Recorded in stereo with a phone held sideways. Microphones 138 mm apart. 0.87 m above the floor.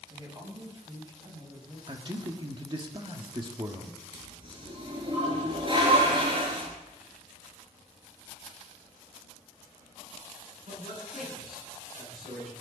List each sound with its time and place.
0.1 s a woman speaking: 35° right (ahead or behind), 4.5 m; by 1.8 s 40° right (ahead or behind), 5.5 m
1.9 s a man speaking: 35° right (ahead or behind), 1.4 m
4.1 s a toilet flushing: 40° right (ahead or behind), 9 m
10.7 s a man speaking: 85° right, 10 m